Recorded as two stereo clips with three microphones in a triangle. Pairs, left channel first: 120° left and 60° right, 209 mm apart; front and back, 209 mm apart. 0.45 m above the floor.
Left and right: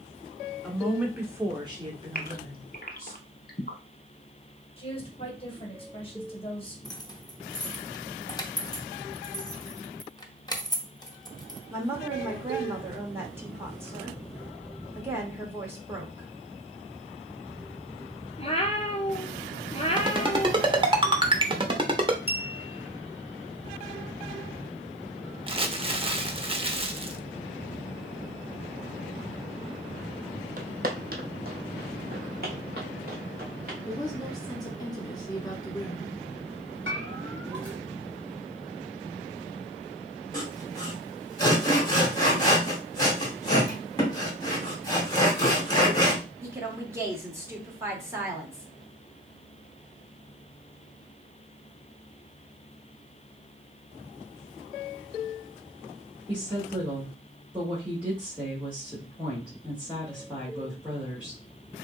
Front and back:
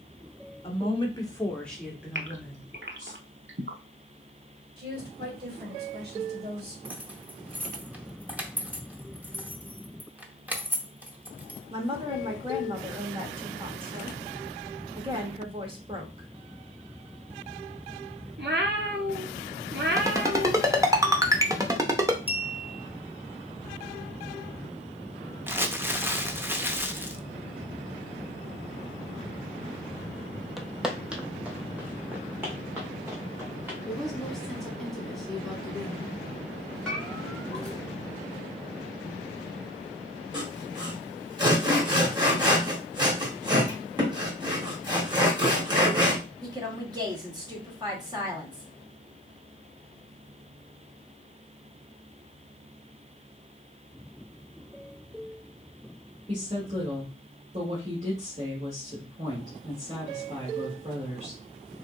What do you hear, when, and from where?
0.6 s a woman speaking: 35° left, 1.2 m; by 3.1 s 115° right, 1.9 m
2.1 s a gasp: 160° left, 0.7 m
4.8 s a woman speaking: 175° left, 1.8 m
6.8 s keys jangling: 115° left, 0.6 m
11.7 s a woman speaking: 130° right, 1.1 m
18.4 s a cat meowing: 175° left, 0.7 m
20.0 s a ringtone: 110° right, 0.7 m
22.3 s a clink: 10° left, 0.5 m
25.5 s crumpling: 105° right, 0.5 m
30.6 s footsteps: 90° right, 0.7 m; by 33.8 s 100° right, 2.5 m
33.9 s a woman speaking: 85° left, 1.3 m
36.9 s a bell: 85° right, 1.8 m
40.3 s sawing: 155° left, 1.4 m
46.4 s a woman speaking: 125° right, 1.4 m
56.3 s a woman speaking: 140° right, 1.7 m